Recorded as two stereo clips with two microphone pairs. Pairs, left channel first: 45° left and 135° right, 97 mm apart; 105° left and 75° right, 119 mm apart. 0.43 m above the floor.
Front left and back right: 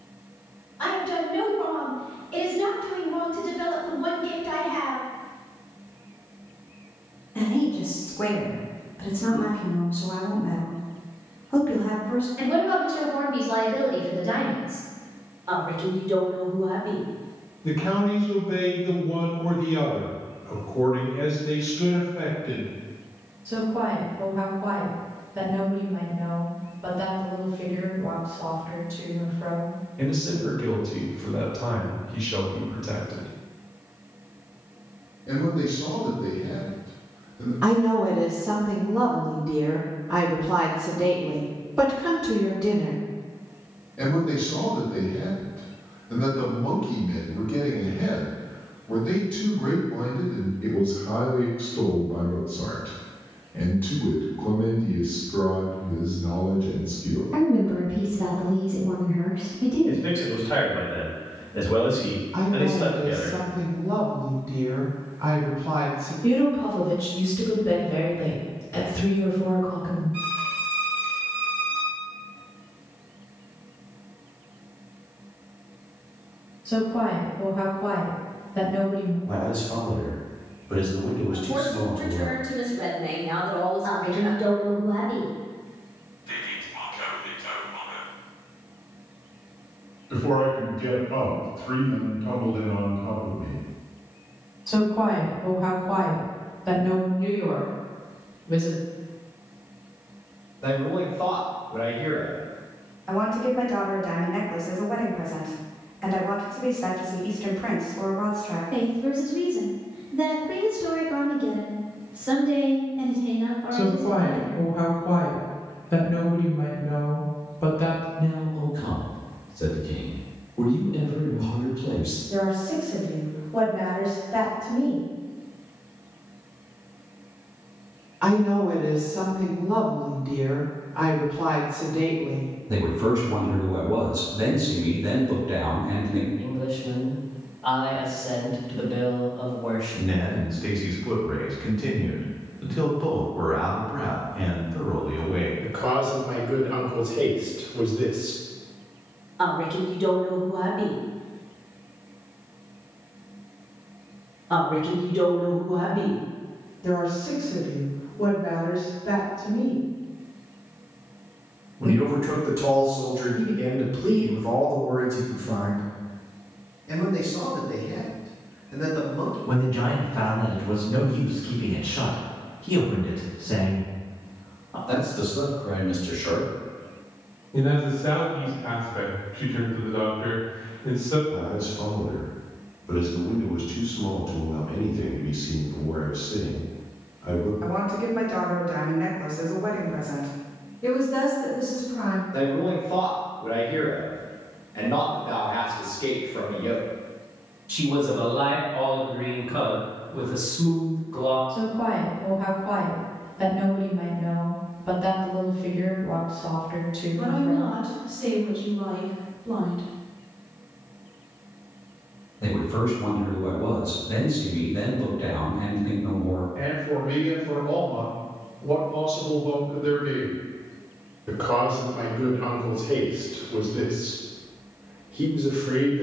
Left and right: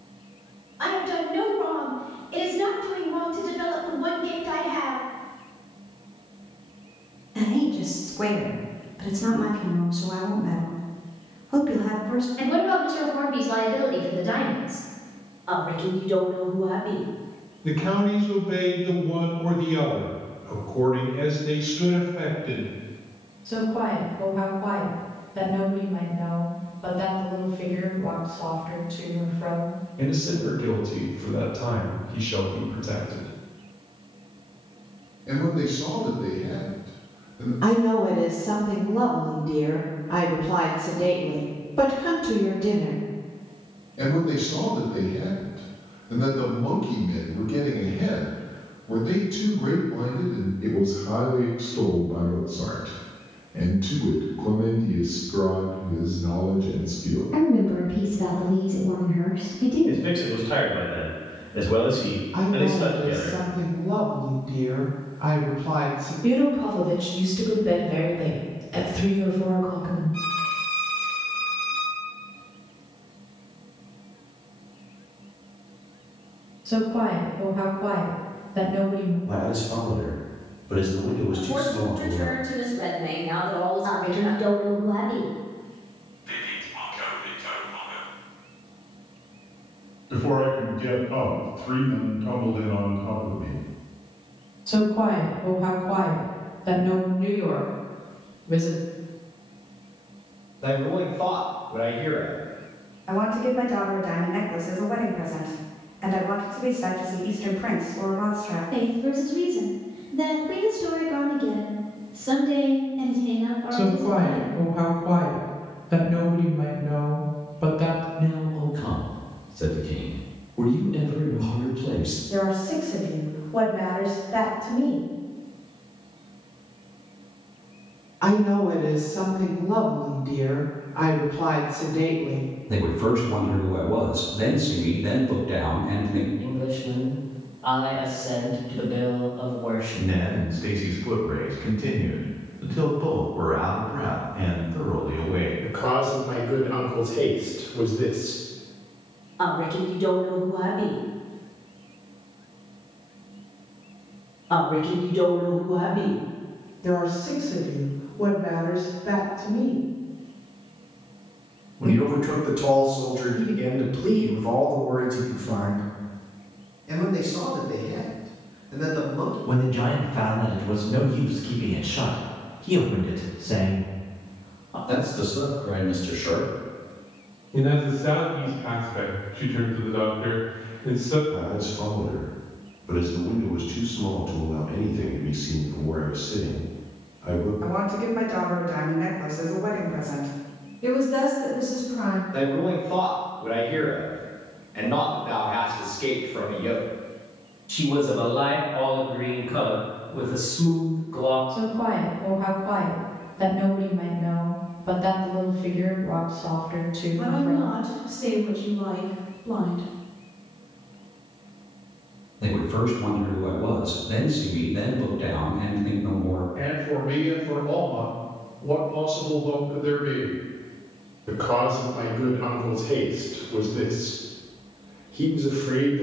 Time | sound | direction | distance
0.8 | a woman speaking | 20° right | 1.2 m
7.3 | a woman speaking | 20° left | 0.7 m
12.4 | a woman speaking | 170° left | 1.8 m
15.5 | a woman speaking | 140° right | 0.9 m
17.6 | a man speaking | 35° left | 0.8 m
23.4 | a woman speaking | 175° right | 1.4 m
30.0 | a man speaking | 140° left | 1.7 m
35.3 | a man speaking | straight ahead | 1.6 m
37.6 | a woman speaking | 150° left | 1.7 m
44.0 | a man speaking | 120° left | 1.3 m
50.6 | a man speaking | 70° left | 0.8 m
57.3 | a woman speaking | 165° left | 1.7 m
59.9 | a man speaking | 85° left | 0.9 m
62.3 | a woman speaking | 95° right | 1.0 m
66.2 | a woman speaking | 20° left | 1.4 m
70.1 | a violin | 175° left | 0.7 m
76.7 | a woman speaking | 5° right | 1.1 m
79.2 | a man speaking | 115° left | 1.6 m
81.3 | a woman speaking | 120° right | 0.7 m
83.8 | a woman speaking | 80° left | 1.7 m
86.3 | whispering | 30° left | 1.1 m
90.1 | a man speaking | 130° left | 2.0 m
94.7 | a woman speaking | 135° left | 2.0 m
97.1 | a woman speaking | 60° left | 1.1 m
100.6 | a man speaking | 85° left | 1.5 m
103.1 | a woman speaking | 125° left | 1.4 m
108.7 | a woman speaking | 70° right | 1.1 m
113.7 | a woman speaking | 20° left | 0.8 m
118.2 | a man speaking | 30° left | 1.1 m
122.3 | a woman speaking | 150° left | 1.6 m
128.2 | a woman speaking | 160° left | 1.1 m
132.7 | a man speaking | 125° right | 1.0 m
136.4 | a man speaking | 135° left | 1.4 m
140.0 | a man speaking | 50° right | 0.8 m
145.6 | a man speaking | 160° left | 1.0 m
149.4 | a woman speaking | 150° left | 1.2 m
154.5 | a woman speaking | 155° left | 1.7 m
156.8 | a woman speaking | 60° left | 1.5 m
161.8 | a man speaking | 140° right | 1.3 m
166.9 | a man speaking | 15° left | 1.6 m
169.5 | a man speaking | 115° left | 1.7 m
174.9 | a man speaking | 130° left | 1.8 m
177.5 | a man speaking | 75° left | 1.1 m
181.3 | a man speaking | 55° left | 1.1 m
187.6 | a woman speaking | 110° right | 0.9 m
190.8 | a woman speaking | 95° left | 2.0 m
192.3 | a man speaking | 30° left | 0.9 m
197.7 | a man speaking | 160° left | 2.0 m
201.5 | a woman speaking | 65° right | 1.2 m
207.2 | a woman speaking | 155° left | 1.8 m
212.4 | a man speaking | 105° left | 1.6 m
216.5 | a man speaking | 145° left | 1.3 m
221.3 | a man speaking | 110° right | 1.0 m